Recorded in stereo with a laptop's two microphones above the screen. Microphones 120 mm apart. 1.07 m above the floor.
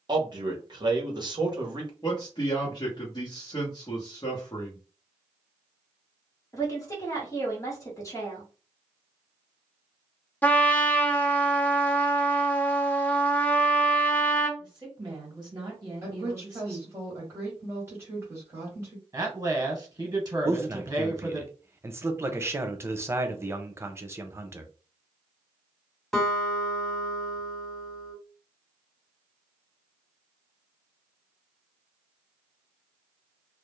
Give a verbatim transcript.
obdurate clay with a sort of re- What's the object of these senseless suffering? If we can stick it out here, we must hit the trail. The sick man was not yet At able which to festival speak. A great multitude was gotten to. At last he determined to pay for the and slipped like a shadow to the side of the unconscious young hunter.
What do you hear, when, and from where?
0.1 s a man speaking: 40° right (ahead or behind), 0.7 m
2.0 s a man speaking: 35° left (ahead or behind), 0.7 m
6.5 s a woman speaking: 30° left (ahead or behind), 1.0 m
10.4 s a trumpet: 15° left (ahead or behind), 0.6 m
14.6 s a woman speaking: 35° right (ahead or behind), 1.1 m
16.0 s a woman speaking: 20° right (ahead or behind), 1.2 m
19.1 s a man speaking: 35° right (ahead or behind), 1.0 m
20.4 s a man speaking: 25° right (ahead or behind), 0.6 m
26.1 s a guitar: 5° left (ahead or behind), 1.3 m